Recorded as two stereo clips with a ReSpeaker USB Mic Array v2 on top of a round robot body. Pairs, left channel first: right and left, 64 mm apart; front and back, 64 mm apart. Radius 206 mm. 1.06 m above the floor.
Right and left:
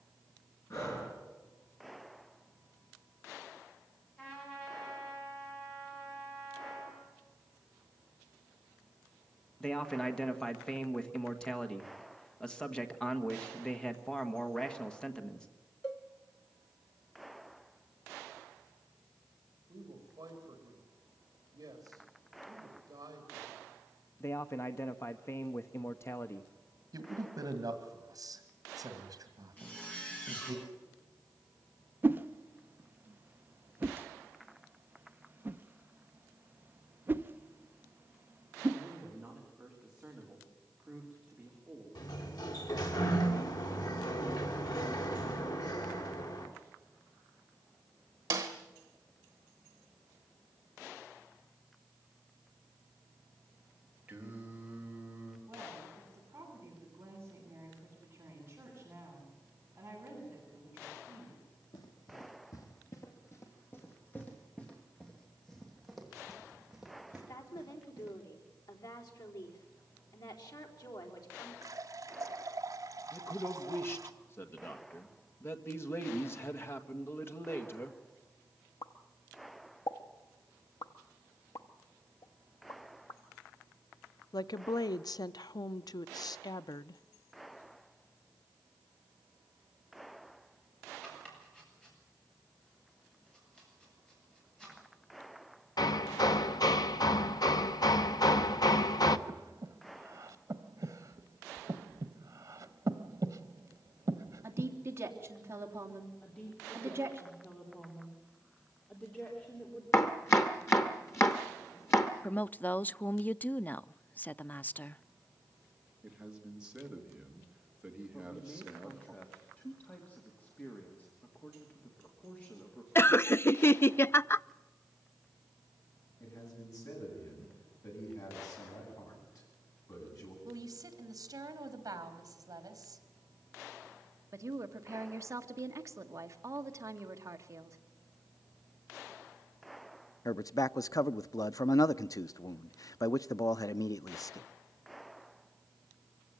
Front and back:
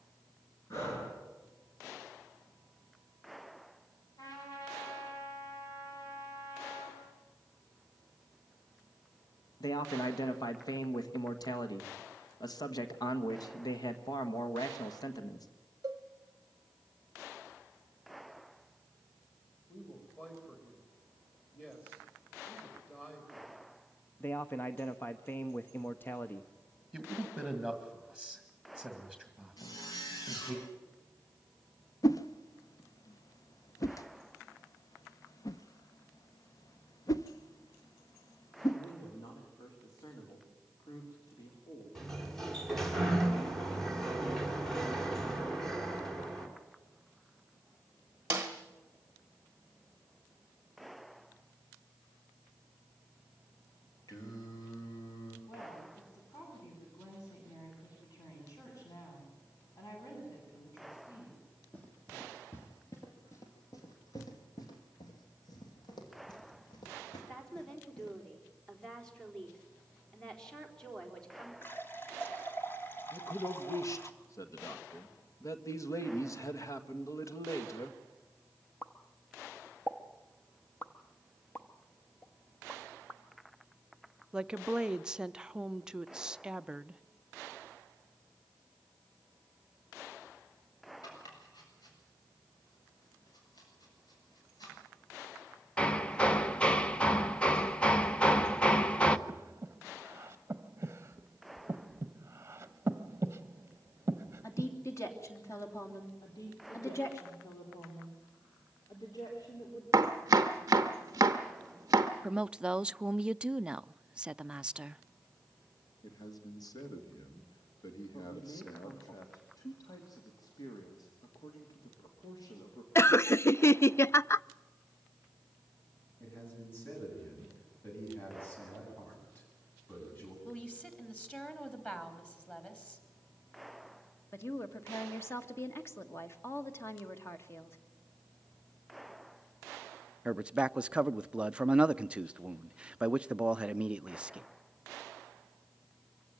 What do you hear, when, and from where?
0.7 s breathing: 45° right, 8.5 m
4.2 s a trumpet: 15° right, 9 m
9.6 s a man speaking: 10° right, 1.4 m
15.8 s a cowbell: 145° right, 0.6 m
19.7 s a man speaking: 65° left, 3 m
24.2 s a man speaking: 50° right, 1.1 m
26.9 s a man speaking: 80° left, 2 m
29.6 s a zipper: 20° right, 4.5 m
32.0 s a whoosh: 30° left, 0.7 m
38.7 s a man speaking: 15° left, 4 m
42.0 s a sliding door: 85° right, 3.5 m
48.3 s a snare drum: 115° left, 0.8 m
54.1 s singing: 25° left, 4 m
55.5 s a woman speaking: 25° left, 8.5 m
61.7 s running footsteps: 70° right, 2 m; by 68.1 s 15° left, 3.5 m
67.1 s a woman speaking: 80° right, 4 m
71.6 s a running tap: 60° left, 1.2 m
73.1 s a man speaking: 40° right, 1.9 m
78.8 s a pop: 75° right, 0.9 m
84.3 s a woman speaking: 100° right, 0.5 m
91.0 s chopping: 10° right, 7.5 m
95.8 s hammering: 75° right, 0.8 m
99.3 s breathing: 125° left, 0.7 m
104.4 s a woman speaking: 40° left, 3 m
106.2 s a woman speaking: 20° right, 3.5 m
109.9 s chopping: 140° right, 0.6 m
112.2 s a woman speaking: 120° right, 0.6 m
116.0 s a man speaking: 15° left, 2.5 m
118.1 s a man speaking: 20° right, 2.5 m
123.0 s laughter: 45° right, 0.5 m
126.2 s a man speaking: 60° right, 9 m
130.4 s a woman speaking: 70° left, 3.5 m
134.3 s a woman speaking: 50° left, 1.3 m
140.2 s a man speaking: 110° right, 0.5 m